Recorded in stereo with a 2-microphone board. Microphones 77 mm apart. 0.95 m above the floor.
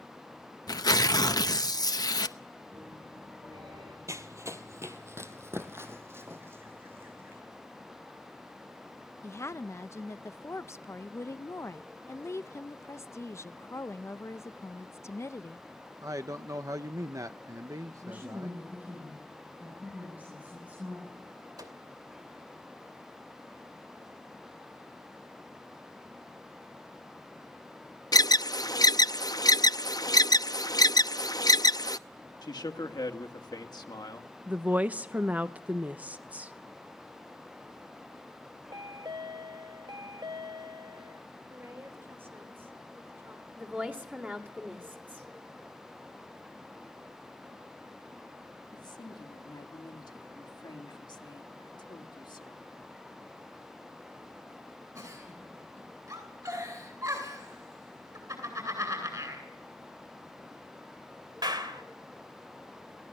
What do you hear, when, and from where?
0.7 s tearing paper: 55° left (ahead or behind), 0.7 m
2.7 s a piano: 85° right, 10 m
4.1 s running footsteps: 40° right (ahead or behind), 1.5 m; by 7.4 s 30° right (ahead or behind), 3.5 m
9.2 s a woman speaking: 35° left (ahead or behind), 0.6 m
16.0 s a man speaking: 45° right (ahead or behind), 0.5 m
18.0 s a woman speaking: 20° right (ahead or behind), 7.5 m
21.6 s a microwave: 55° right (ahead or behind), 2.5 m
28.1 s an alarm: 55° left (ahead or behind), 0.5 m
32.4 s a man speaking: 65° left (ahead or behind), 1.7 m
34.5 s a woman speaking: 20° right (ahead or behind), 0.7 m
38.7 s a chime: 70° right (ahead or behind), 0.7 m
41.5 s a woman speaking: 30° right (ahead or behind), 3 m
43.6 s a woman speaking: 20° right (ahead or behind), 2.5 m
48.7 s a woman speaking: 75° left (ahead or behind), 2 m
55.0 s a giggle: 50° right (ahead or behind), 9 m
61.4 s a clap: 65° right (ahead or behind), 3 m